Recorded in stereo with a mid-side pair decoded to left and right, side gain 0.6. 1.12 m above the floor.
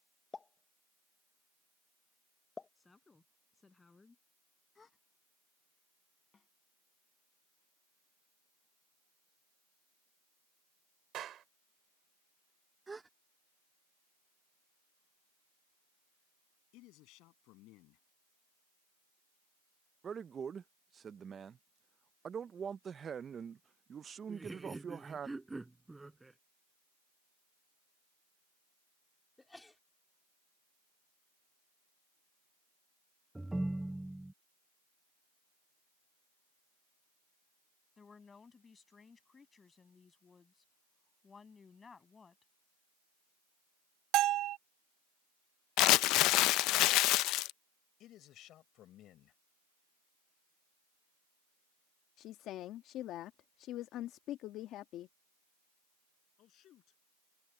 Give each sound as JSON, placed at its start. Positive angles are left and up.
{"t": 0.3, "sound": "a pop", "azimuth_deg": 25}
{"t": 2.8, "sound": "a woman speaking", "azimuth_deg": 20}
{"t": 4.8, "sound": "a gasp", "azimuth_deg": 25}
{"t": 6.3, "sound": "a snare drum", "azimuth_deg": 30}
{"t": 11.1, "sound": "a clap", "azimuth_deg": -50}
{"t": 12.9, "sound": "a gasp", "azimuth_deg": -20}
{"t": 16.7, "sound": "a man speaking", "azimuth_deg": 70}
{"t": 20.0, "sound": "a man speaking", "azimuth_deg": -35}
{"t": 24.3, "sound": "laughter", "azimuth_deg": -10}
{"t": 29.4, "sound": "a sneeze", "azimuth_deg": 15}
{"t": 33.4, "sound": "a ringtone", "azimuth_deg": -5}
{"t": 38.0, "sound": "a woman speaking", "azimuth_deg": 25}
{"t": 44.1, "sound": "a bell", "azimuth_deg": -65}
{"t": 45.8, "sound": "crumpling", "azimuth_deg": 65}
{"t": 48.0, "sound": "a man speaking", "azimuth_deg": 60}
{"t": 52.2, "sound": "a woman speaking", "azimuth_deg": 60}
{"t": 56.4, "sound": "a man speaking", "azimuth_deg": 55}